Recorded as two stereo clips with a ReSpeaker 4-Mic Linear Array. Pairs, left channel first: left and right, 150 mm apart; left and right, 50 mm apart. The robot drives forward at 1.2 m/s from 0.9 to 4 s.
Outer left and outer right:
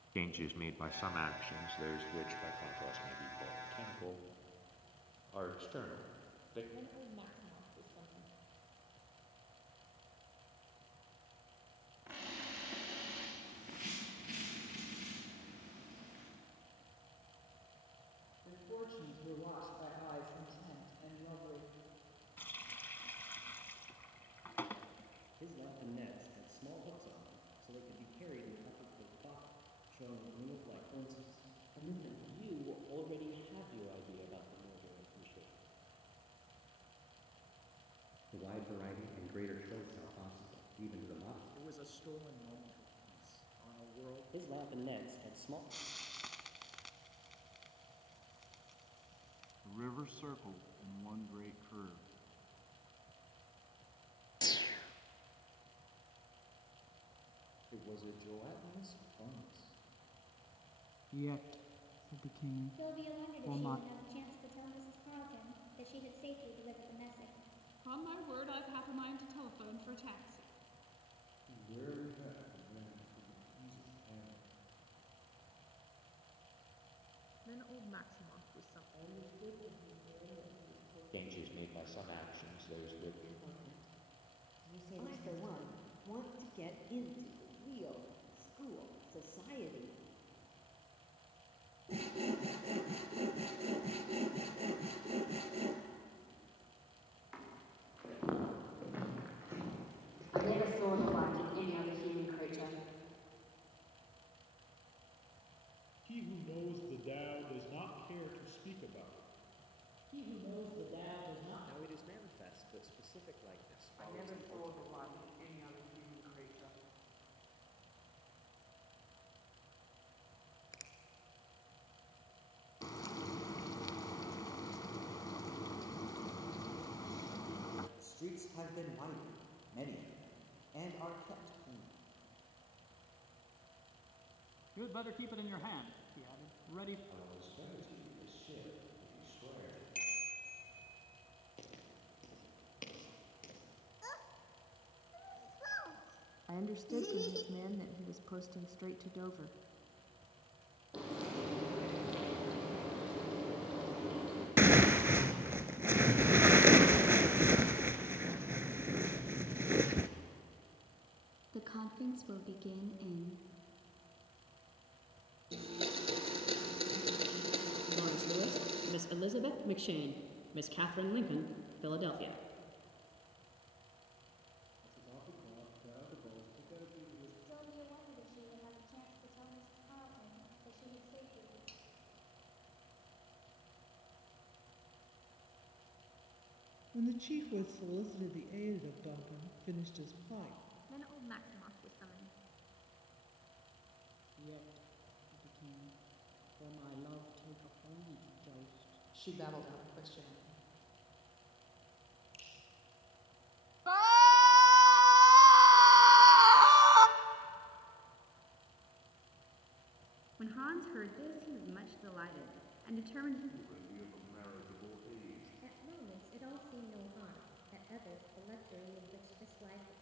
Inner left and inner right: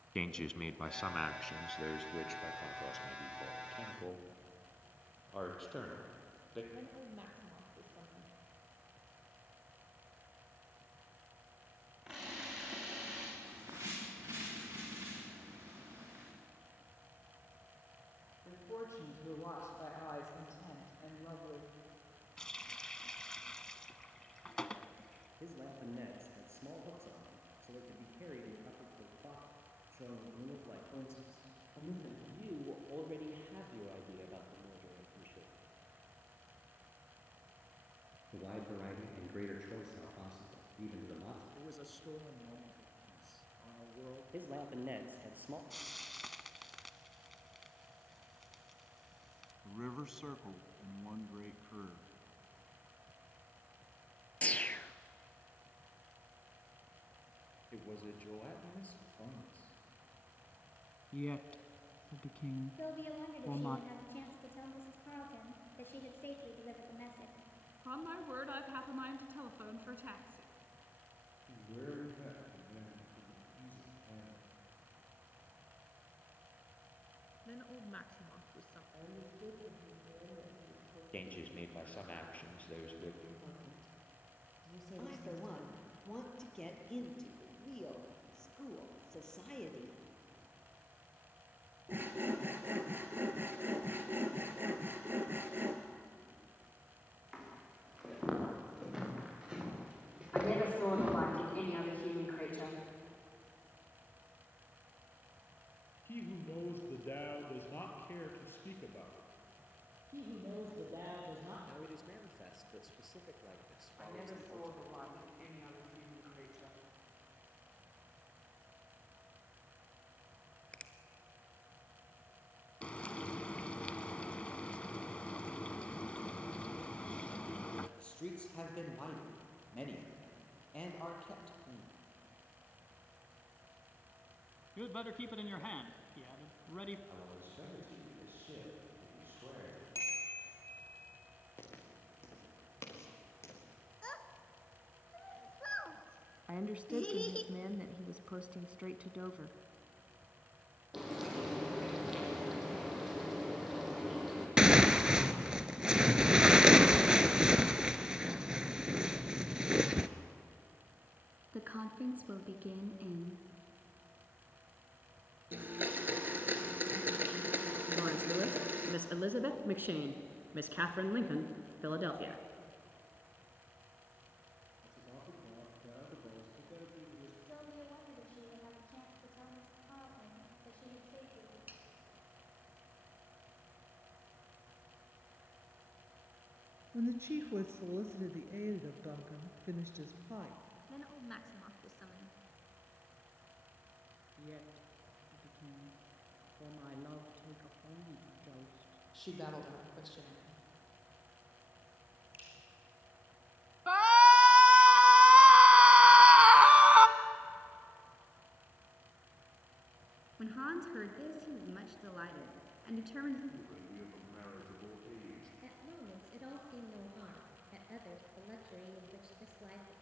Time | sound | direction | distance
0.1 | a man speaking | 15° left (ahead or behind) | 1.1 m
6.7 | a woman speaking | 35° right (ahead or behind) | 3.5 m
12.1 | a camera shutter | 15° right (ahead or behind) | 7.5 m
13.4 | a bird | 75° right (ahead or behind) | 9 m
18.4 | a woman speaking | 75° left (ahead or behind) | 7 m
22.4 | a running tap | 15° left (ahead or behind) | 0.9 m
25.4 | a man speaking | 60° right (ahead or behind) | 3.5 m
30.9 | a man speaking | 65° left (ahead or behind) | 8.5 m
32.2 | a woman speaking | 45° right (ahead or behind) | 4 m
38.3 | a man speaking | 15° right (ahead or behind) | 3 m
41.5 | a man speaking | centre (ahead or behind) | 2 m
44.3 | a man speaking | 40° right (ahead or behind) | 3 m
45.7 | frying | centre (ahead or behind) | 0.8 m
49.6 | a man speaking | 10° right (ahead or behind) | 1.0 m
54.4 | a whoosh | 30° left (ahead or behind) | 0.7 m
57.7 | a man speaking | 30° left (ahead or behind) | 3.5 m
61.1 | a woman speaking | 25° left (ahead or behind) | 1.1 m
62.8 | a woman speaking | 45° left (ahead or behind) | 4 m
67.8 | a woman speaking | 45° right (ahead or behind) | 2 m
71.5 | a man speaking | 40° left (ahead or behind) | 5.5 m
77.5 | a woman speaking | 25° left (ahead or behind) | 1.7 m
78.9 | a woman speaking | 50° right (ahead or behind) | 6 m
81.1 | a man speaking | 30° left (ahead or behind) | 4 m
83.2 | a woman speaking | 5° left (ahead or behind) | 3.5 m
85.0 | a woman speaking | 15° left (ahead or behind) | 4 m
91.9 | sawing | 45° right (ahead or behind) | 1.8 m
97.3 | footsteps | 5° right (ahead or behind) | 9 m
100.3 | a woman speaking | 30° left (ahead or behind) | 8 m
106.0 | a man speaking | 50° left (ahead or behind) | 3.5 m
110.1 | a man speaking | 75° right (ahead or behind) | 5 m
111.7 | a man speaking | 5° right (ahead or behind) | 3 m
114.0 | a woman speaking | 10° right (ahead or behind) | 9 m
120.7 | a finger snap | 25° left (ahead or behind) | 1.5 m
122.8 | frying | 25° left (ahead or behind) | 0.8 m
128.0 | a man speaking | 20° left (ahead or behind) | 5 m
134.8 | a man speaking | 25° left (ahead or behind) | 1.2 m
137.1 | a man speaking | 45° right (ahead or behind) | 8.5 m
139.9 | a bicycle bell | 75° left (ahead or behind) | 4 m
141.6 | footsteps | 55° left (ahead or behind) | 4.5 m
144.0 | a child speaking | 25° left (ahead or behind) | 1.6 m
146.5 | a woman speaking | 25° right (ahead or behind) | 1.3 m
150.9 | frying | 10° right (ahead or behind) | 7 m
154.6 | tearing paper | 15° right (ahead or behind) | 1.0 m
161.5 | a woman speaking | 35° right (ahead or behind) | 1.8 m
165.5 | a blender | 45° right (ahead or behind) | 1.8 m
167.9 | a woman speaking | 45° right (ahead or behind) | 2 m
174.8 | a man speaking | 20° right (ahead or behind) | 5 m
177.5 | a woman speaking | 25° left (ahead or behind) | 7 m
181.7 | a finger snap | 45° right (ahead or behind) | 1.9 m
186.9 | a woman speaking | 60° right (ahead or behind) | 2 m
190.9 | a woman speaking | 10° left (ahead or behind) | 1.9 m
194.4 | a woman speaking | 40° right (ahead or behind) | 2.5 m
199.1 | a woman speaking | centre (ahead or behind) | 5 m
202.3 | dripping | 45° right (ahead or behind) | 5.5 m
203.9 | a shout | 30° right (ahead or behind) | 1.2 m
210.4 | a woman speaking | 10° right (ahead or behind) | 2.5 m
213.5 | a man speaking | 20° left (ahead or behind) | 6 m
215.6 | a woman speaking | 20° right (ahead or behind) | 3 m